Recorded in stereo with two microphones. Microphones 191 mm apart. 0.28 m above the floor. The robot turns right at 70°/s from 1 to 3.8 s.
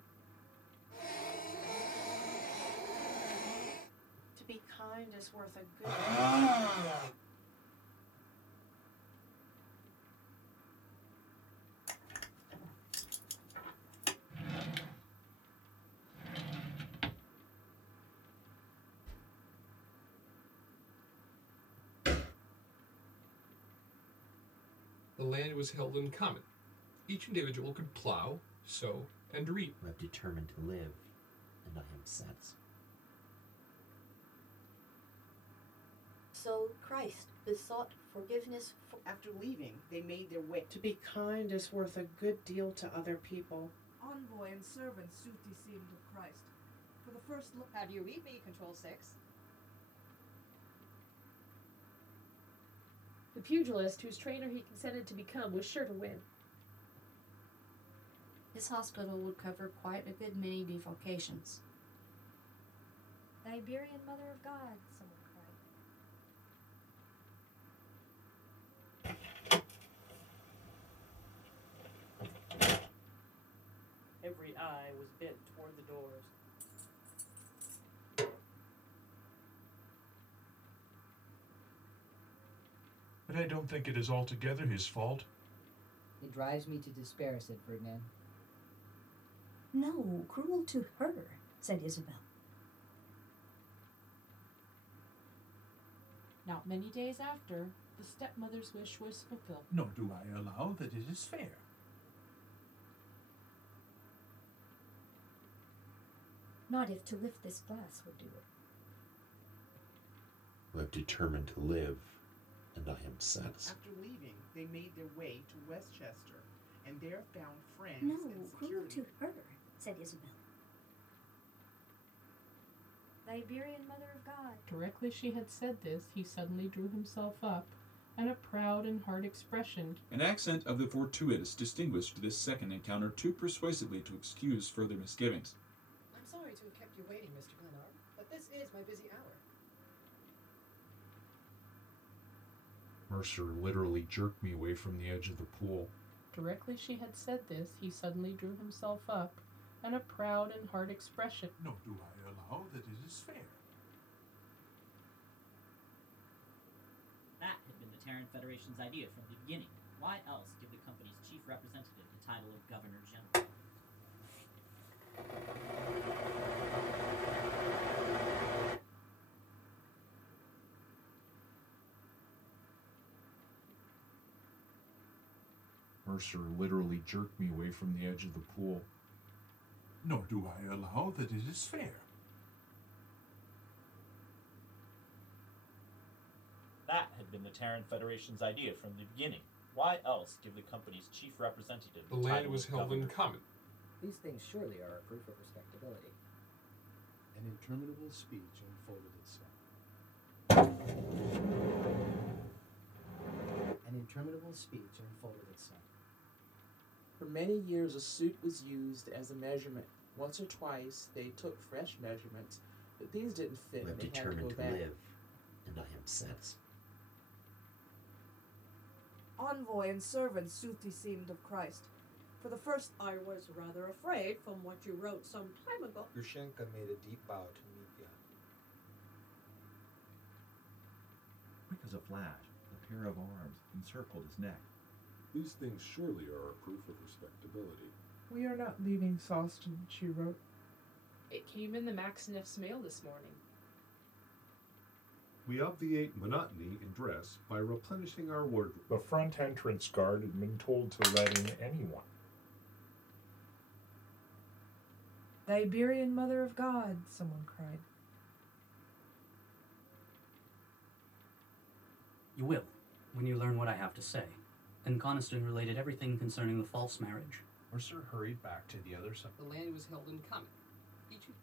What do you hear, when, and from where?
4.4 s a woman speaking: 15° left (ahead or behind), 1.6 m
5.8 s a blender: 5° right (ahead or behind), 1.9 m
11.9 s crushing: 30° left (ahead or behind), 0.8 m
14.3 s a drawer: centre (ahead or behind), 0.7 m
19.1 s a whoosh: 60° right (ahead or behind), 1.0 m
22.1 s a thud: 70° right (ahead or behind), 1.1 m
25.2 s a man speaking: 45° right (ahead or behind), 1.7 m
29.8 s a man speaking: 10° right (ahead or behind), 1.4 m
36.3 s a woman speaking: 40° right (ahead or behind), 1.7 m
39.0 s a woman speaking: 5° left (ahead or behind), 1.8 m
40.7 s a woman speaking: 30° left (ahead or behind), 1.1 m
44.0 s a woman speaking: centre (ahead or behind), 2.0 m
47.7 s a woman speaking: 15° right (ahead or behind), 1.4 m
53.4 s a woman speaking: 15° right (ahead or behind), 1.4 m
58.5 s a woman speaking: 10° right (ahead or behind), 1.5 m
63.4 s a woman speaking: centre (ahead or behind), 1.0 m
69.0 s a door slam: 40° left (ahead or behind), 0.7 m
74.2 s a man speaking: 10° right (ahead or behind), 1.0 m
76.6 s keys jangling: 50° right (ahead or behind), 1.4 m
78.2 s a snare drum: centre (ahead or behind), 1.7 m
83.3 s a man speaking: centre (ahead or behind), 1.9 m
86.2 s a man speaking: 20° left (ahead or behind), 1.1 m
89.7 s a woman speaking: 20° right (ahead or behind), 0.9 m
96.5 s a woman speaking: 25° left (ahead or behind), 1.3 m
99.7 s a man speaking: 5° right (ahead or behind), 1.1 m
106.7 s a woman speaking: 30° left (ahead or behind), 1.0 m
110.7 s a man speaking: 35° right (ahead or behind), 1.0 m
113.7 s a woman speaking: 5° left (ahead or behind), 1.9 m
118.0 s a woman speaking: 40° right (ahead or behind), 1.8 m
123.3 s a woman speaking: 10° right (ahead or behind), 1.3 m
124.7 s a woman speaking: 35° left (ahead or behind), 1.5 m
130.1 s a man speaking: 20° left (ahead or behind), 1.5 m
136.1 s a man speaking: 25° right (ahead or behind), 1.8 m
143.1 s a man speaking: centre (ahead or behind), 1.1 m
146.3 s a woman speaking: 20° right (ahead or behind), 0.9 m
151.6 s a man speaking: 25° right (ahead or behind), 1.9 m
157.4 s a man speaking: 45° right (ahead or behind), 1.8 m
163.3 s boiling: 15° left (ahead or behind), 1.4 m
176.1 s a man speaking: 20° right (ahead or behind), 1.1 m
180.0 s a man speaking: 30° right (ahead or behind), 1.7 m
186.9 s a man speaking: 25° left (ahead or behind), 0.9 m
192.1 s a man speaking: centre (ahead or behind), 1.7 m
194.0 s a man speaking: 10° left (ahead or behind), 1.0 m
197.3 s a man speaking: 40° right (ahead or behind), 1.6 m
200.5 s a sliding door: 35° left (ahead or behind), 0.7 m
203.8 s a man speaking: 10° right (ahead or behind), 1.4 m
207.2 s a woman speaking: 20° right (ahead or behind), 1.0 m
213.8 s a man speaking: 35° right (ahead or behind), 1.6 m
219.4 s a woman speaking: 20° right (ahead or behind), 1.3 m
223.0 s a woman speaking: 15° left (ahead or behind), 1.2 m
226.1 s a man speaking: centre (ahead or behind), 1.6 m
231.7 s a man speaking: 15° right (ahead or behind), 1.7 m
235.3 s a man speaking: 20° left (ahead or behind), 1.3 m
238.3 s a woman speaking: 5° right (ahead or behind), 1.0 m
241.3 s a woman speaking: 20° left (ahead or behind), 1.2 m
245.5 s a man speaking: 5° left (ahead or behind), 1.2 m
248.9 s a man speaking: 20° left (ahead or behind), 0.9 m
251.0 s crushing: centre (ahead or behind), 0.7 m
255.5 s a woman speaking: 10° right (ahead or behind), 0.9 m
262.4 s a man speaking: 5° right (ahead or behind), 1.4 m
267.7 s a man speaking: 5° left (ahead or behind), 1.6 m
269.4 s a man speaking: 20° right (ahead or behind), 1.8 m